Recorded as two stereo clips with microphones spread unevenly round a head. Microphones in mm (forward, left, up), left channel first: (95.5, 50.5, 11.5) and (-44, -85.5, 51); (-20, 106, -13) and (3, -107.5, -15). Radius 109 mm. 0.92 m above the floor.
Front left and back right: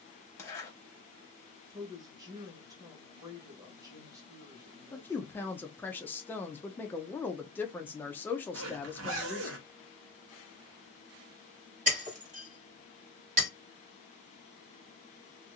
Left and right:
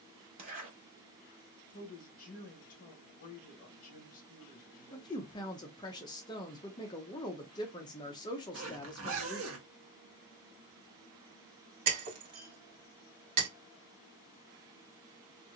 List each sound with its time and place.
0.4 s a zipper: 35° right, 1.1 m
1.7 s a woman speaking: 145° left, 1.1 m
4.9 s a woman speaking: 60° left, 0.5 m
8.5 s a zipper: 110° right, 1.0 m
11.9 s breaking glass: 80° right, 1.4 m